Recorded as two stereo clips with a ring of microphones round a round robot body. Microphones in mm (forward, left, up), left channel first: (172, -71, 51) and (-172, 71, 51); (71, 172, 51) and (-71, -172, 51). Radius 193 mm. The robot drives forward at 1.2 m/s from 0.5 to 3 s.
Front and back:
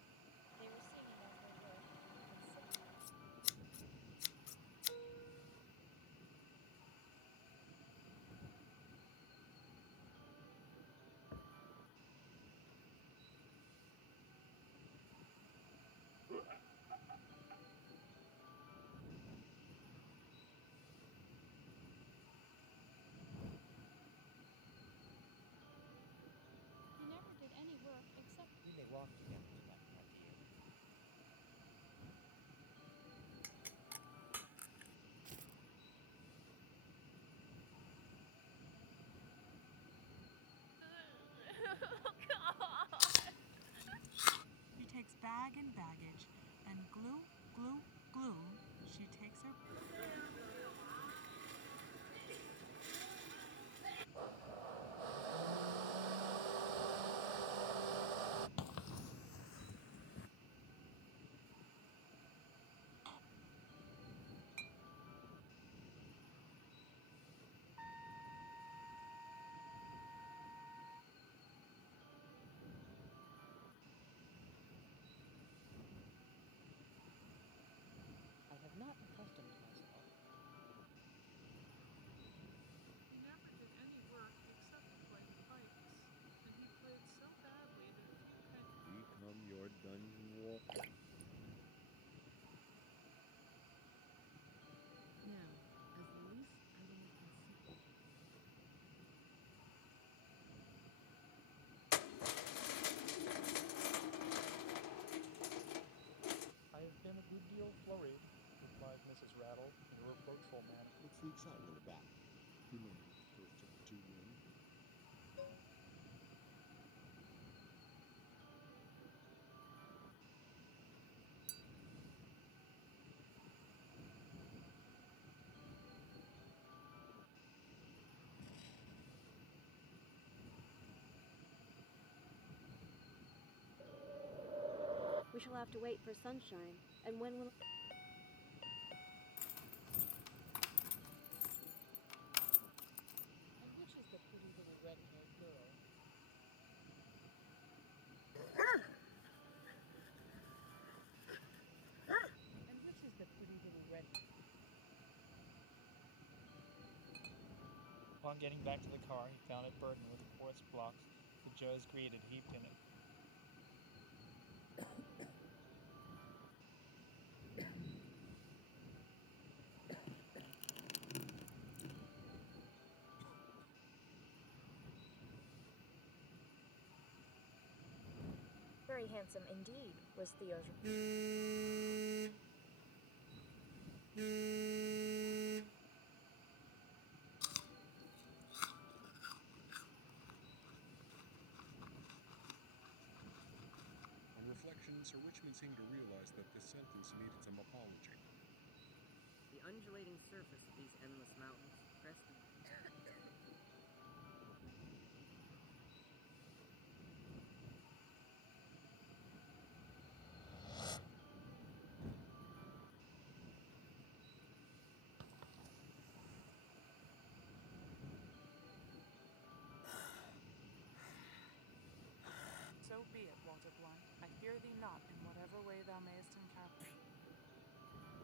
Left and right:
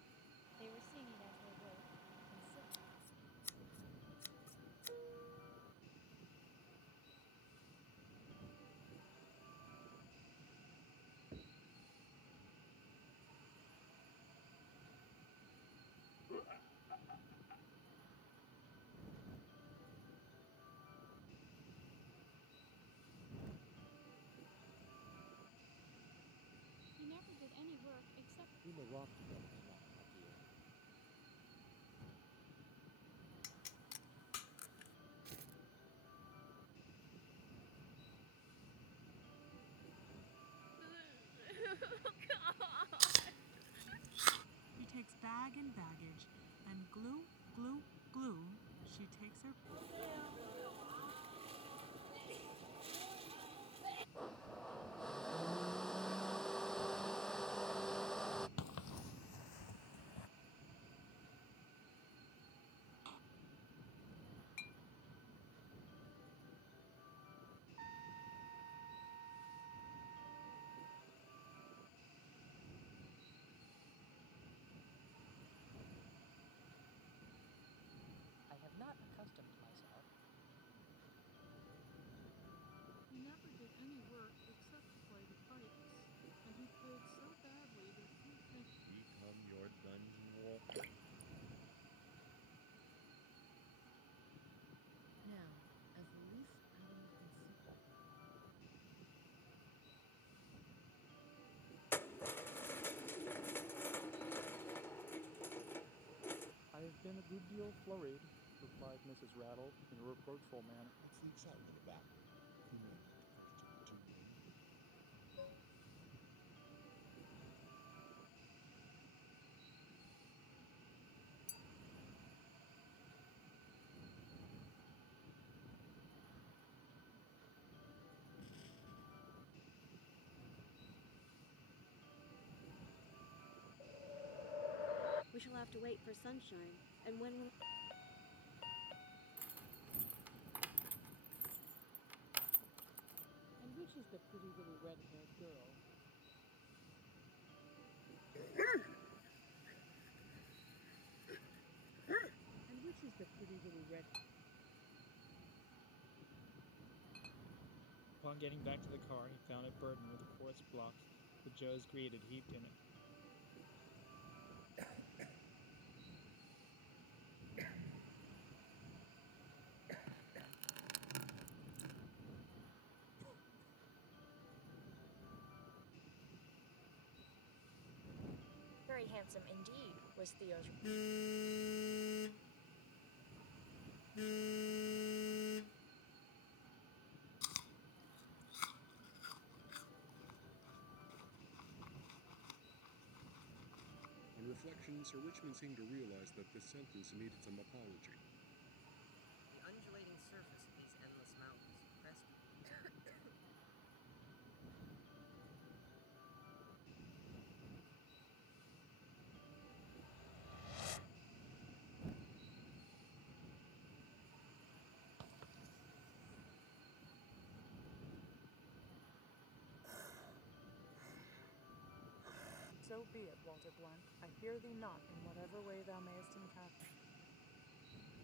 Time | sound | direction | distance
0.6 | a woman speaking | 155° left | ?
2.7 | scissors | 10° right | ?
4.9 | a piano | 175° left | ?
11.3 | a thud | 40° right | ?
16.3 | laughter | 110° left | ?
27.0 | a woman speaking | 160° right | ?
28.6 | a man speaking | 170° left | ?
33.4 | a pop | 75° left | ?
35.2 | tearing paper | 150° right | ?
40.8 | crying | straight behind | ?
43.0 | chewing | 65° right | ?
44.8 | a woman speaking | 165° right | ?
49.6 | a sneeze | 175° right | ?
54.1 | a blender | 155° left | ?
58.6 | footsteps | 15° left | ?
63.0 | a door slam | 165° right | ?
64.6 | a clink | 110° left | ?
67.8 | a trumpet | 115° right | ?
78.5 | a man speaking | 130° right | ?
83.1 | a woman speaking | 145° left | ?
88.8 | a man speaking | 105° right | ?
90.7 | dripping | 175° right | ?
95.2 | a woman speaking | 150° right | ?
97.7 | knocking | 100° right | ?
101.9 | keys jangling | 15° right | ?
106.7 | a man speaking | 165° left | ?
111.0 | a man speaking | 110° right | ?
115.4 | dishes clattering | 25° left | ?
121.5 | a clink | 135° left | ?
128.4 | an explosion | 10° left | ?
133.8 | a whoosh | 80° left | ?
135.3 | a woman speaking | 75° left | ?
137.6 | a chime | 45° left | ?
139.4 | keys jangling | 30° right | ?
143.6 | a woman speaking | 160° left | ?
148.3 | a dog barking | straight ahead | ?
152.7 | a woman speaking | 175° right | ?
154.1 | a clink | 155° left | ?
158.2 | a man speaking | 130° left | ?
162.4 | knocking | 5° left | ?
164.8 | a cough | 100° right | ?
170.1 | dripping | 95° right | ?
173.2 | a cough | 30° right | ?
178.9 | a woman speaking | 105° right | ?
180.8 | a phone buzzing | 105° left | ?
187.4 | chewing | 30° left | ?
194.3 | a man speaking | 175° right | ?
199.5 | a man speaking | 65° left | ?
202.6 | a cough | 160° right | ?
209.6 | a whoosh | 55° left | ?
215.2 | footsteps | 150° right | ?
219.8 | a gasp | 30° right | ?
222.8 | a woman speaking | 150° left | ?
226.8 | a clunk | 110° right | ?